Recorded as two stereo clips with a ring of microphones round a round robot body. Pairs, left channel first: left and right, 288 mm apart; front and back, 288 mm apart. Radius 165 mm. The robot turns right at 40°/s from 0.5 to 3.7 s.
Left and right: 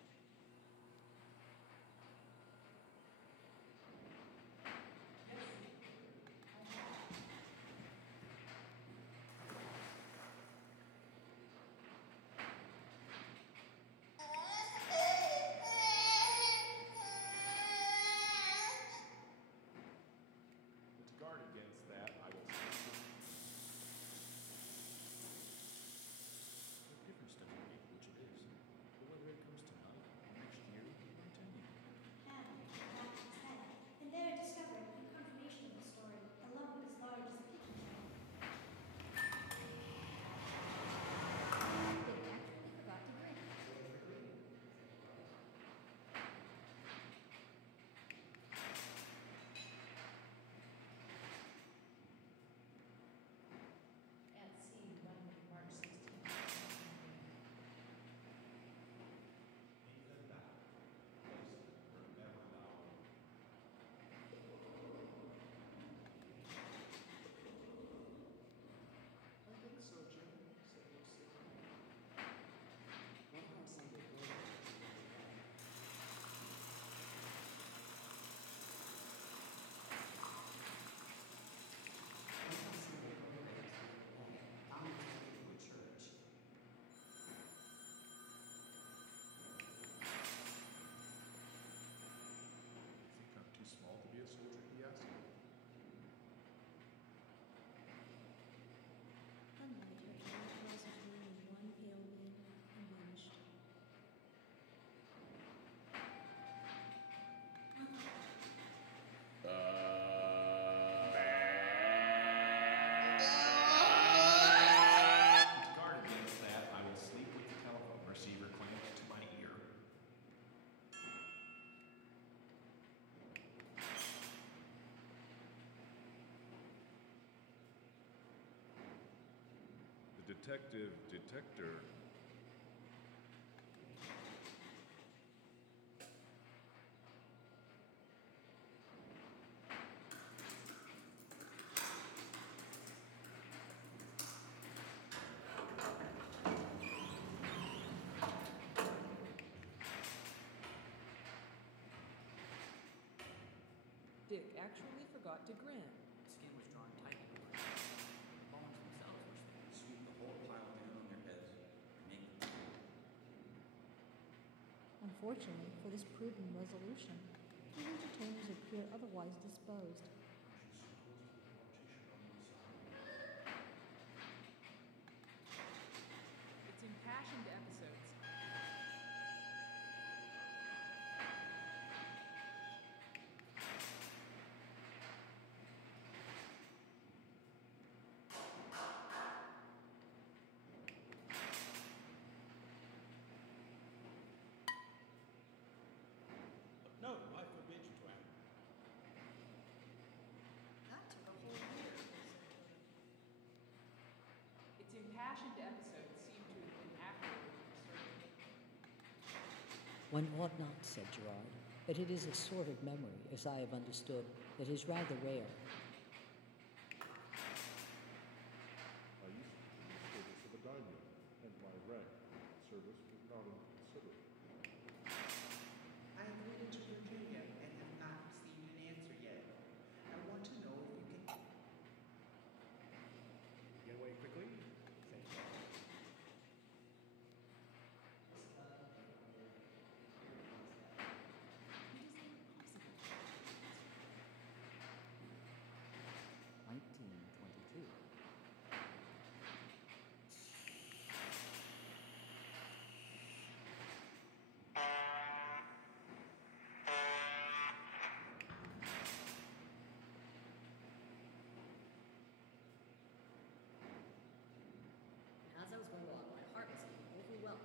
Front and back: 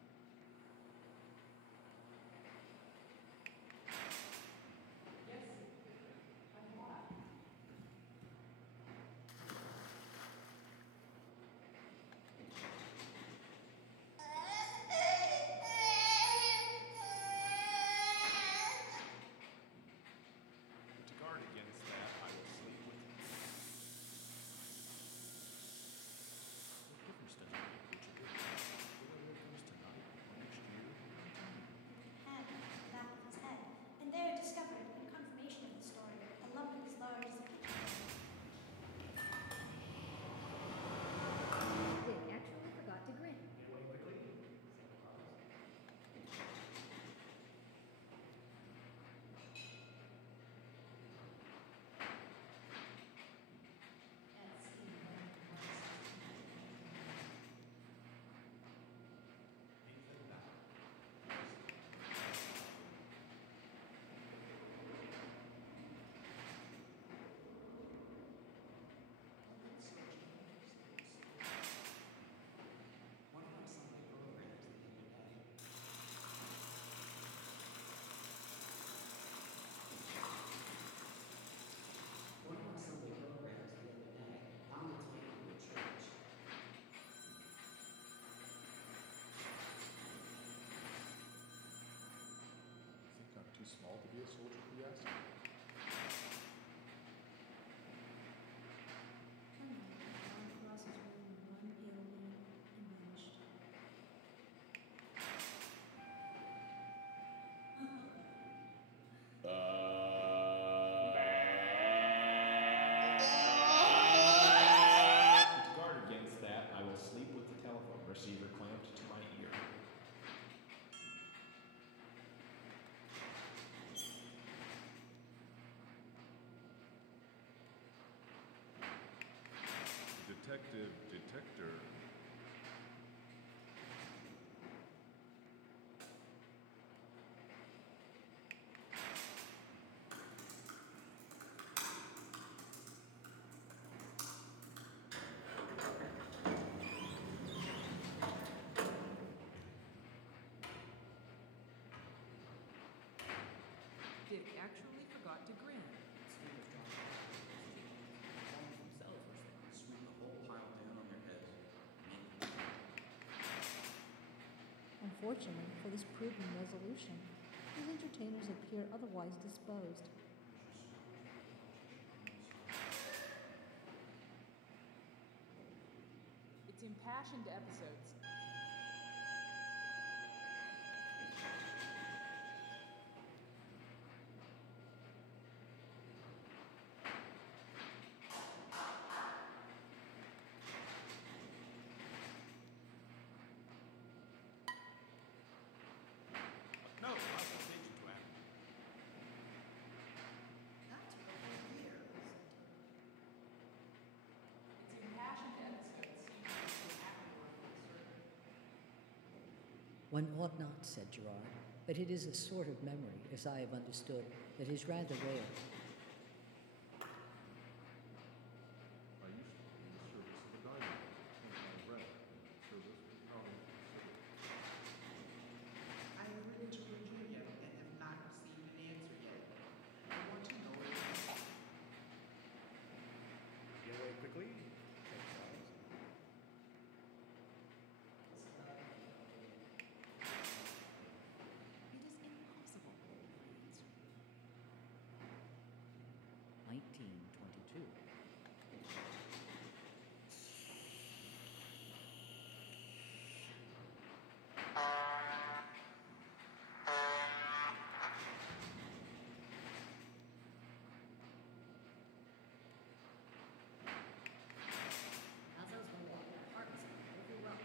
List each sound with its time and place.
5.2 s a woman speaking: 75° left, 4 m
7.1 s footsteps: 140° left, 1.1 m; by 8.3 s 160° right, 1.5 m
9.3 s a splash: 10° left, 1.0 m
14.2 s a baby crying: 165° left, 1.6 m
21.0 s a man speaking: 10° right, 1.1 m
23.2 s a running tap: 90° left, 3.5 m
26.9 s a man speaking: 40° left, 0.9 m
31.9 s a woman speaking: 20° left, 2.5 m
37.6 s a microwave: 75° left, 1.4 m
42.0 s a woman speaking: 60° right, 0.9 m
43.5 s a man speaking: 35° left, 3 m
49.4 s a clink: 75° left, 4 m
54.3 s a woman speaking: 155° left, 5 m
59.8 s a man speaking: 15° right, 4.5 m
64.3 s breathing: 135° left, 1.5 m
69.5 s a woman speaking: 175° left, 3 m
73.3 s a woman speaking: 155° left, 2.5 m
75.6 s boiling: 50° left, 1.8 m
82.4 s a woman speaking: 110° left, 3 m
86.9 s a phone ringing: 65° left, 7.5 m
93.0 s a man speaking: 110° right, 1.3 m
99.6 s a woman speaking: 135° left, 1.5 m
106.0 s a flute: 20° left, 2 m
107.7 s laughter: 15° left, 6 m
109.4 s a scream: 125° right, 0.9 m
115.5 s a man speaking: 70° left, 1.4 m
120.9 s a chime: 170° right, 2 m
123.9 s cutlery clinking: 75° right, 4 m
130.2 s a man speaking: 140° left, 0.7 m
136.0 s a snare drum: 155° right, 1.0 m
140.1 s typing on a keyboard: 155° left, 3 m
145.1 s a sliding door: 130° right, 0.9 m
149.4 s a cupboard door: straight ahead, 3 m
154.3 s a woman speaking: 160° right, 1.2 m
156.2 s a man speaking: 60° left, 1.3 m
159.6 s a man speaking: 145° right, 2.5 m
162.4 s a gunshot: 95° right, 1.4 m
165.0 s a woman speaking: 45° right, 0.7 m
170.4 s a man speaking: 145° left, 4 m
172.9 s singing: 70° left, 4.5 m
176.7 s a woman speaking: 110° right, 1.0 m
178.2 s a violin: 125° left, 3 m
188.3 s a clap: 40° left, 6.5 m
194.7 s dishes clattering: 130° left, 0.5 m
196.8 s a man speaking: 20° right, 1.1 m
200.9 s a woman speaking: 130° left, 1.5 m
204.8 s a woman speaking: straight behind, 3 m
210.1 s a man speaking: 145° left, 0.5 m
217.0 s a clap: 110° right, 3.5 m
219.2 s a man speaking: 155° right, 1.0 m
226.2 s a woman speaking: 145° right, 3 m
231.3 s cutlery clinking: 105° right, 0.8 m
233.7 s a man speaking: 45° right, 1.1 m
238.2 s a man speaking: 60° left, 5.5 m
241.9 s a woman speaking: 40° left, 1.0 m
246.7 s a man speaking: 20° left, 0.5 m
250.3 s a hiss: 45° left, 0.7 m
254.8 s a buzzer: 60° left, 0.7 m
258.5 s an explosion: 130° left, 1.2 m
265.4 s a man speaking: 135° left, 1.6 m